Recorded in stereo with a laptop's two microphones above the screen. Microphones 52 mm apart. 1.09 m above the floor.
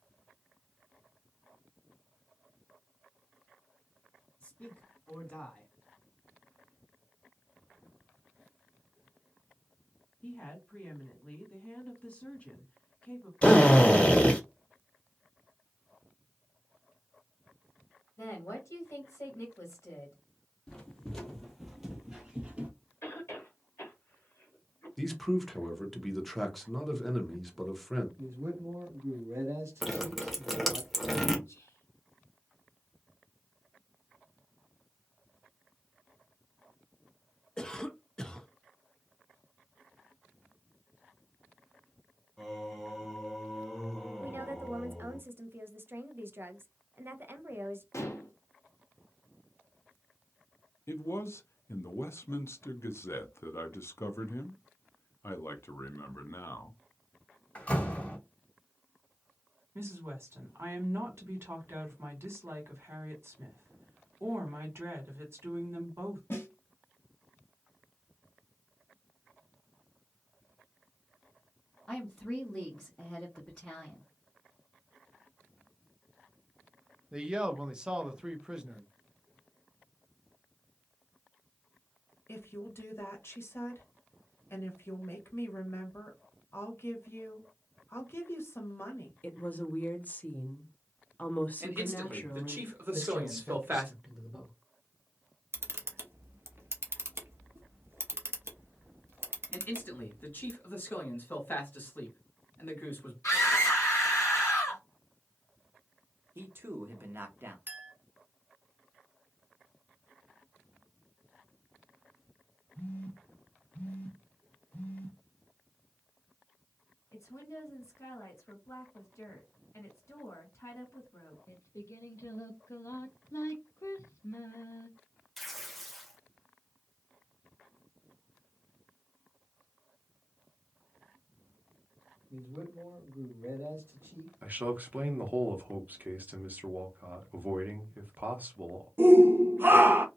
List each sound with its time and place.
4.4 s a man speaking: 25° left (ahead or behind), 1.9 m
10.2 s a woman speaking: 25° left (ahead or behind), 1.9 m
13.4 s a drill: 25° left (ahead or behind), 1.7 m
18.2 s a woman speaking: 70° left (ahead or behind), 1.5 m
20.7 s footsteps: 20° left (ahead or behind), 1.6 m; by 22.7 s 25° right (ahead or behind), 1.2 m
23.0 s a cough: 65° left (ahead or behind), 1.2 m
25.0 s a man speaking: 5° left (ahead or behind), 1.0 m
28.2 s a man speaking: 65° right (ahead or behind), 1.3 m
29.8 s dripping: centre (ahead or behind), 0.7 m
31.5 s whispering: 65° left (ahead or behind), 1.2 m
37.6 s a cough: 15° left (ahead or behind), 0.5 m
42.4 s singing: 5° left (ahead or behind), 0.7 m
44.2 s a woman speaking: 45° right (ahead or behind), 0.7 m
47.9 s dishes clattering: 70° left (ahead or behind), 0.8 m
50.9 s a man speaking: 60° left (ahead or behind), 0.5 m
57.5 s a door slam: 25° left (ahead or behind), 1.8 m
59.8 s a woman speaking: 55° right (ahead or behind), 1.5 m
66.3 s a snare drum: 50° left (ahead or behind), 1.4 m
71.9 s a woman speaking: 20° left (ahead or behind), 1.2 m
77.1 s a man speaking: 15° right (ahead or behind), 0.5 m
82.3 s a woman speaking: 55° left (ahead or behind), 1.0 m
89.2 s a woman speaking: 35° left (ahead or behind), 0.7 m
91.6 s a man speaking: 45° right (ahead or behind), 1.4 m
92.9 s a man speaking: 10° right (ahead or behind), 0.7 m
95.5 s a camera shutter: 55° right (ahead or behind), 0.6 m
99.5 s a man speaking: 40° left (ahead or behind), 1.7 m
103.2 s a scream: 75° left (ahead or behind), 1.0 m
106.3 s a man speaking: 45° right (ahead or behind), 1.1 m
107.7 s a clink: 40° right (ahead or behind), 1.3 m
112.8 s a phone buzzing: 30° left (ahead or behind), 1.1 m
117.1 s a woman speaking: 70° left (ahead or behind), 1.6 m
121.5 s singing: 75° left (ahead or behind), 0.6 m
125.4 s tearing paper: 5° left (ahead or behind), 0.8 m
132.3 s a man speaking: 50° right (ahead or behind), 1.6 m
134.4 s a man speaking: 35° right (ahead or behind), 0.7 m
139.0 s a shout: 45° right (ahead or behind), 0.6 m